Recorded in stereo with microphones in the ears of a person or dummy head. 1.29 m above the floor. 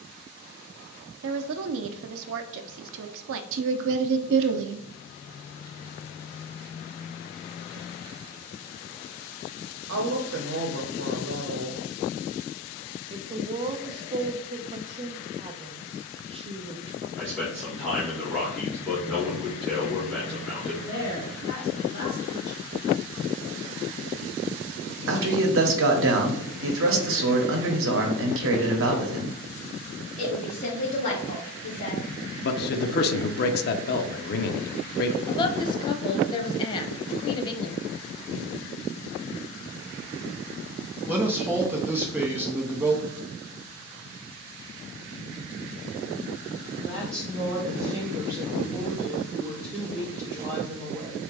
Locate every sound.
1.2 s a woman speaking: 70° right (ahead or behind), 0.5 m
3.5 s a woman speaking: 70° right (ahead or behind), 0.5 m
9.9 s a woman speaking: 60° right (ahead or behind), 0.9 m
13.1 s a woman speaking: 30° right (ahead or behind), 0.6 m
17.2 s a man speaking: centre (ahead or behind), 1.2 m
20.9 s a woman speaking: 60° left (ahead or behind), 1.3 m
25.1 s a man speaking: 65° right (ahead or behind), 0.9 m
30.2 s a woman speaking: 40° left (ahead or behind), 1.8 m
32.4 s a man speaking: 45° left (ahead or behind), 0.5 m
35.3 s a woman speaking: 25° left (ahead or behind), 0.6 m
41.1 s a man speaking: 10° right (ahead or behind), 0.7 m
46.8 s a woman speaking: 15° right (ahead or behind), 1.8 m